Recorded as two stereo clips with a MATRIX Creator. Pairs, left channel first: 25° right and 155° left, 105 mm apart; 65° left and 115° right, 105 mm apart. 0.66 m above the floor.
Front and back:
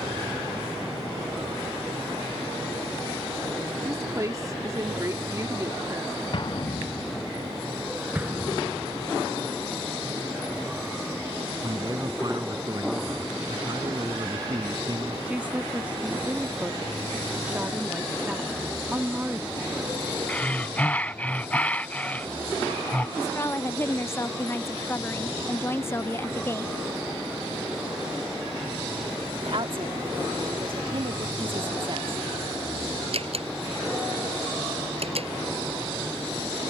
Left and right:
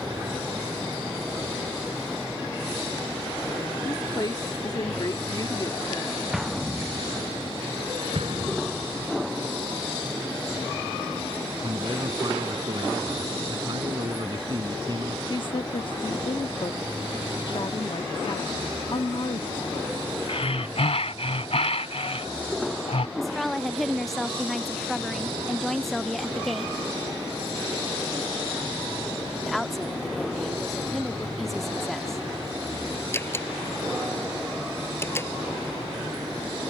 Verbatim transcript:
This place is in great beauty. I'm waiting for it to go out. High over the sea, see? She said that she really put shouting like that on Mars. Estrella had hidden herself behind some shrubbery and joined Sylvia at the gate. The outside was a kind of easy success.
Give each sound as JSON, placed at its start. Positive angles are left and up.
{"t": 3.9, "sound": "a woman speaking", "azimuth_deg": 105}
{"t": 6.3, "sound": "an explosion", "azimuth_deg": -25}
{"t": 8.2, "sound": "an explosion", "azimuth_deg": -130}
{"t": 11.6, "sound": "a man speaking", "azimuth_deg": -155}
{"t": 15.3, "sound": "a woman speaking", "azimuth_deg": 85}
{"t": 20.3, "sound": "breathing", "azimuth_deg": 55}
{"t": 23.2, "sound": "a woman speaking", "azimuth_deg": -15}
{"t": 29.4, "sound": "a woman speaking", "azimuth_deg": 155}
{"t": 33.1, "sound": "a door slam", "azimuth_deg": 135}